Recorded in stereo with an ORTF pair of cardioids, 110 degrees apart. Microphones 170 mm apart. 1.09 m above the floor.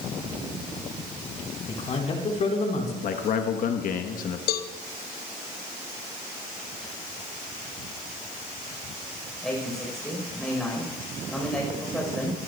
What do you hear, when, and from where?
1.7 s a man speaking: 45° left, 4 m
3.0 s a man speaking: 55° left, 1.2 m
4.5 s a cowbell: 70° left, 0.7 m
9.4 s a man speaking: 5° left, 4.5 m